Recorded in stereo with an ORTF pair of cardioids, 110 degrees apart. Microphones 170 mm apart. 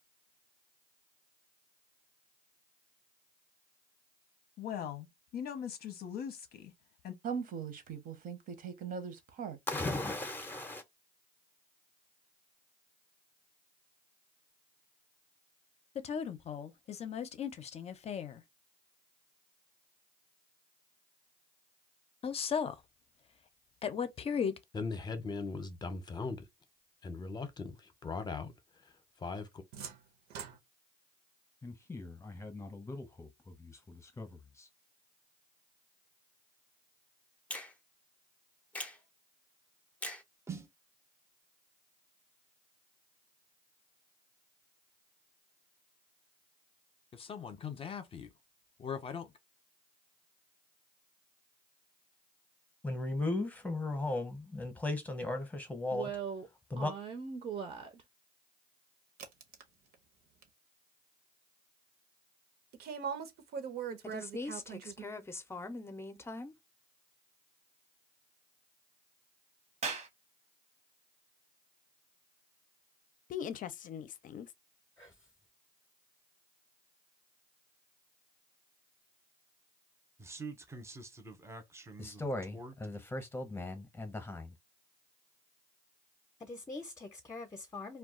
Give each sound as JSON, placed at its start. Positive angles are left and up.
{"t": 4.6, "sound": "a woman speaking", "azimuth_deg": 65, "distance_m": 0.6}
{"t": 7.2, "sound": "a woman speaking", "azimuth_deg": -60, "distance_m": 0.9}
{"t": 9.7, "sound": "a splash", "azimuth_deg": 10, "distance_m": 0.6}
{"t": 15.9, "sound": "a woman speaking", "azimuth_deg": 40, "distance_m": 0.6}
{"t": 22.2, "sound": "a woman speaking", "azimuth_deg": 35, "distance_m": 0.5}
{"t": 24.7, "sound": "a man speaking", "azimuth_deg": 25, "distance_m": 0.7}
{"t": 29.7, "sound": "a cupboard door", "azimuth_deg": -65, "distance_m": 0.8}
{"t": 31.6, "sound": "a man speaking", "azimuth_deg": 15, "distance_m": 0.9}
{"t": 37.5, "sound": "a finger snap", "azimuth_deg": 10, "distance_m": 0.6}
{"t": 40.5, "sound": "a snare drum", "azimuth_deg": -15, "distance_m": 0.6}
{"t": 47.1, "sound": "a man speaking", "azimuth_deg": 35, "distance_m": 0.7}
{"t": 52.8, "sound": "a man speaking", "azimuth_deg": 10, "distance_m": 0.9}
{"t": 55.9, "sound": "a woman speaking", "azimuth_deg": -40, "distance_m": 0.6}
{"t": 59.2, "sound": "a crack", "azimuth_deg": -65, "distance_m": 0.9}
{"t": 62.7, "sound": "a woman speaking", "azimuth_deg": -70, "distance_m": 0.8}
{"t": 64.0, "sound": "a woman speaking", "azimuth_deg": 15, "distance_m": 0.6}
{"t": 69.8, "sound": "a clap", "azimuth_deg": -45, "distance_m": 0.8}
{"t": 73.3, "sound": "a woman speaking", "azimuth_deg": 50, "distance_m": 0.5}
{"t": 75.0, "sound": "whispering", "azimuth_deg": 15, "distance_m": 0.7}
{"t": 80.2, "sound": "a man speaking", "azimuth_deg": -15, "distance_m": 0.8}
{"t": 82.0, "sound": "a man speaking", "azimuth_deg": 15, "distance_m": 0.8}
{"t": 86.4, "sound": "a woman speaking", "azimuth_deg": 20, "distance_m": 0.6}